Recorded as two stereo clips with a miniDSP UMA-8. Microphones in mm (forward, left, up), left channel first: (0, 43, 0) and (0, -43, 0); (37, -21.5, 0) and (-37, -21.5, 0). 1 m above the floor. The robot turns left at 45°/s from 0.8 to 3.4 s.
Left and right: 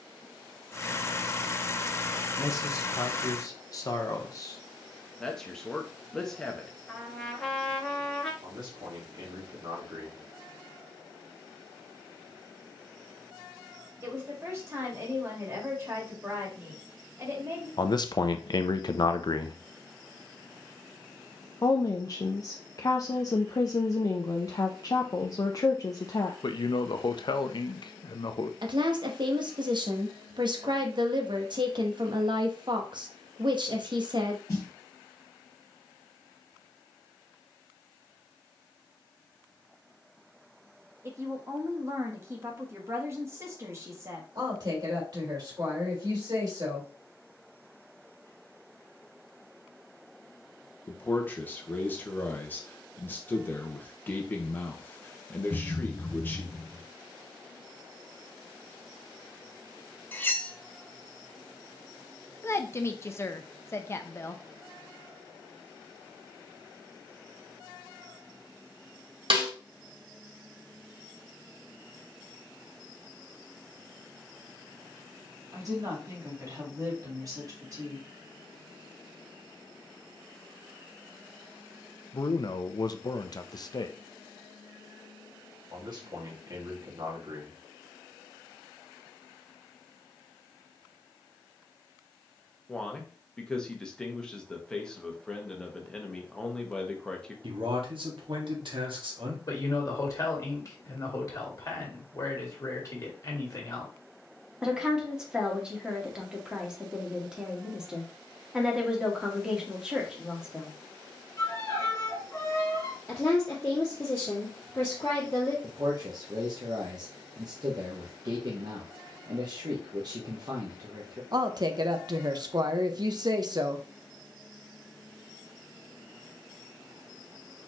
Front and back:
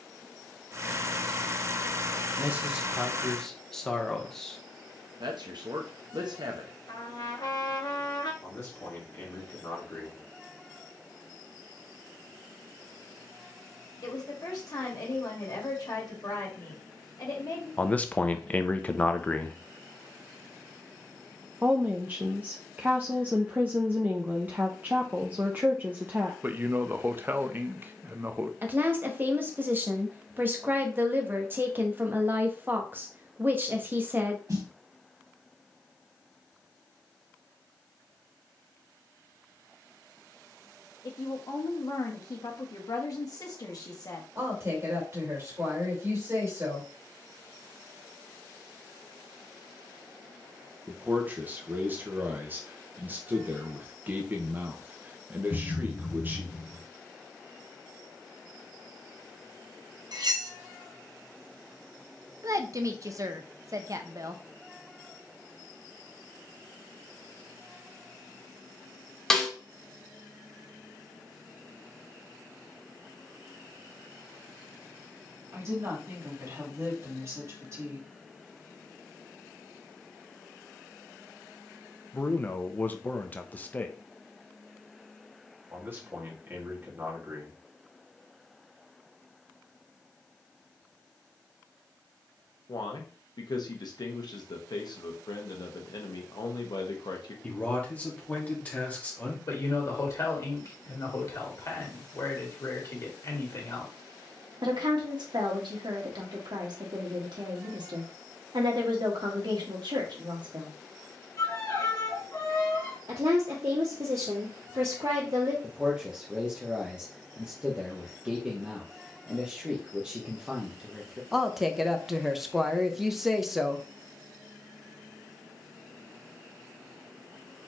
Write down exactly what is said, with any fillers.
Missus Parker's Sorrows. That's your sort. Let's have it. On this point, Andrew could not agree. It was the first time anyone had ever tried to bribe me, and it made me... On this point, Avery could not agree. All mansions, castles, and prisons in England have chapels or churches attached. But you know the Hotel Incorporated and the ho- At last a famous physician prescribed the liver taken from a live fox, which, as he said... If you will only learn to keep up with your brothers and sisters, she said. I'll take it up to her, Squire, if you say so. The portress raised her eyes and stood there with gaping mouth and a shriek which she... Glad to meet you, sir, said Captain Bell. I did not think I could have lived under such fatigue. Bruno was burnt at the stake. On this point, Andrew could not agree. Why? Because he distinguishes the face of a friend and of an enemy only by the criteria. He wrought his appointed tasks un- But you know the Hotel Incorporated and the Hotel Penn, where it is rare to get anything else. But her countenance fell when she heard that Doctor Price had been a Unitarian minister, and that there was no Congregational church in Rossville. At last a famous physician prescribed the lip... The portress raised her eyes and stood there with gaping mouth and a shriek which she confined to her throat. I'll take it up to her, Squire, if you say so.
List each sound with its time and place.
2.4 s a man speaking: 125° left, 0.9 m; by 4.6 s 80° left, 0.9 m
5.2 s a man speaking: 175° left, 0.8 m
6.9 s a trumpet: 10° left, 1.4 m
8.4 s a man speaking: 55° right, 1.9 m
14.0 s a woman speaking: 30° right, 2 m
17.8 s a man speaking: 70° left, 0.6 m
21.6 s a woman speaking: 125° left, 0.5 m
26.4 s a man speaking: 120° left, 0.5 m
28.6 s a woman speaking: 115° right, 1.0 m
34.5 s a snare drum: 140° left, 1.9 m
41.0 s a woman speaking: 30° right, 1.5 m
44.4 s a woman speaking: 130° right, 3 m
50.9 s a man speaking: 140° left, 0.9 m
55.5 s a thud: straight ahead, 1.1 m
60.1 s cutlery clinking: 160° left, 0.8 m
62.4 s a woman speaking: 145° left, 0.6 m
69.3 s a snare drum: 85° right, 1.5 m
75.5 s a woman speaking: 135° right, 2.5 m
82.1 s a man speaking: 65° left, 0.6 m
85.7 s a man speaking: 120° right, 1.8 m
92.7 s a man speaking: 10° left, 1.2 m
97.4 s a man speaking: 70° right, 1.6 m
99.5 s a man speaking: 40° left, 1.9 m
104.6 s a woman speaking: 170° right, 1.6 m
111.4 s a violin: 40° left, 2 m
113.1 s a woman speaking: 160° left, 1.9 m
115.6 s a man speaking: 105° right, 0.9 m
121.3 s a woman speaking: 95° right, 0.7 m